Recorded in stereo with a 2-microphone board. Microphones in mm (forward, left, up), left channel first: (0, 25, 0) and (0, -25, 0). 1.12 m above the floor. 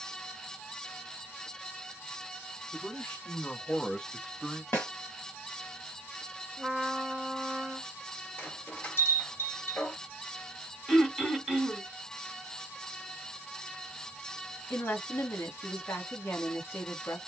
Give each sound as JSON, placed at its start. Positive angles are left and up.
{"t": 2.7, "sound": "a man speaking", "side_deg": 45, "distance_m": 1.5}
{"t": 4.7, "sound": "a snare drum", "side_deg": 50, "distance_m": 1.5}
{"t": 6.6, "sound": "a trumpet", "side_deg": -10, "distance_m": 0.9}
{"t": 8.4, "sound": "a bell", "side_deg": 45, "distance_m": 1.3}
{"t": 10.9, "sound": "throat clearing", "side_deg": 0, "distance_m": 1.4}
{"t": 14.7, "sound": "a woman speaking", "side_deg": 65, "distance_m": 1.3}